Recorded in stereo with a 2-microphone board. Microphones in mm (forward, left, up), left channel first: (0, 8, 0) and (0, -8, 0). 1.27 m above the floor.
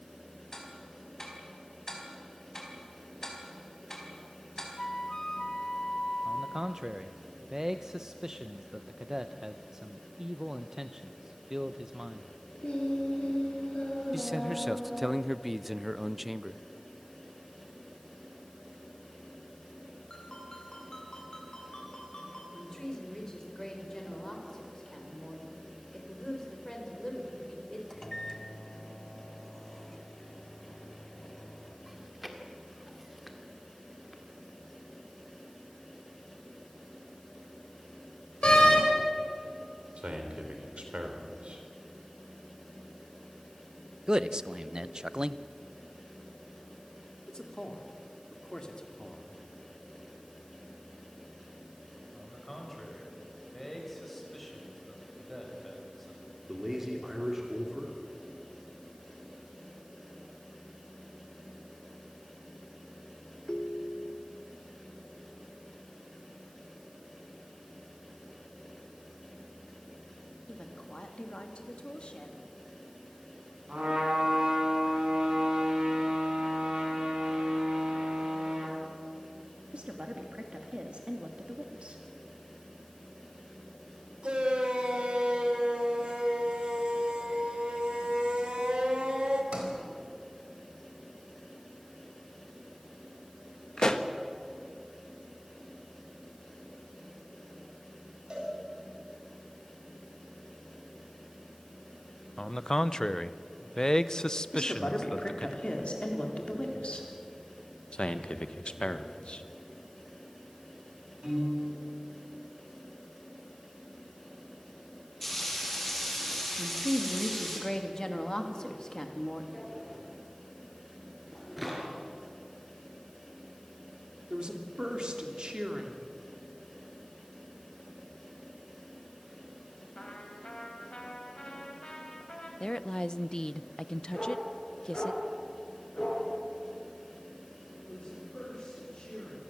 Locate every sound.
0.5 s ticking: 25° left (ahead or behind), 4 m
4.8 s a flute: 35° left (ahead or behind), 0.7 m
6.2 s a man speaking: 25° right (ahead or behind), 0.7 m
12.6 s singing: 75° left (ahead or behind), 9.5 m
14.1 s a man speaking: 10° right (ahead or behind), 0.6 m
20.1 s a ringtone: 45° left (ahead or behind), 8 m
22.5 s a woman speaking: 35° left (ahead or behind), 4 m
27.9 s a microwave: 20° left (ahead or behind), 2 m
31.9 s chewing: 5° right (ahead or behind), 2.5 m
38.4 s a door slam: 65° left (ahead or behind), 5 m
40.0 s a man speaking: 80° right, 3.5 m
44.1 s a man speaking: 45° right (ahead or behind), 0.7 m
47.3 s a man speaking: 45° left (ahead or behind), 2.5 m
52.1 s a man speaking: 5° left (ahead or behind), 5.5 m
56.5 s a man speaking: 20° right (ahead or behind), 3 m
63.5 s a ringtone: 50° left (ahead or behind), 1.0 m
70.5 s a woman speaking: 75° left (ahead or behind), 2.5 m
73.7 s a trumpet: 80° right, 6.5 m
79.7 s a woman speaking: 75° right (ahead or behind), 1.8 m
84.2 s a shout: 65° right (ahead or behind), 4 m
89.5 s a sliding door: 85° right, 4.5 m
93.8 s a pop: 35° left (ahead or behind), 1.3 m
98.3 s a cowbell: 55° right (ahead or behind), 7.5 m
102.4 s a man speaking: 35° left (ahead or behind), 0.8 m
104.5 s a woman speaking: 75° left (ahead or behind), 3.5 m
107.9 s a man speaking: 70° left (ahead or behind), 1.4 m
111.2 s a piano: 45° right (ahead or behind), 9.5 m
115.2 s frying: 5° left (ahead or behind), 7.5 m
116.6 s a woman speaking: 35° left (ahead or behind), 2.5 m
119.5 s a drawer: 5° left (ahead or behind), 5.5 m
124.3 s a woman speaking: 50° right (ahead or behind), 3 m
129.9 s a trumpet: 55° left (ahead or behind), 3.5 m
132.6 s a woman speaking: 45° left (ahead or behind), 0.6 m
134.1 s a dog barking: 65° left (ahead or behind), 6.5 m
137.9 s a woman speaking: 60° left (ahead or behind), 5 m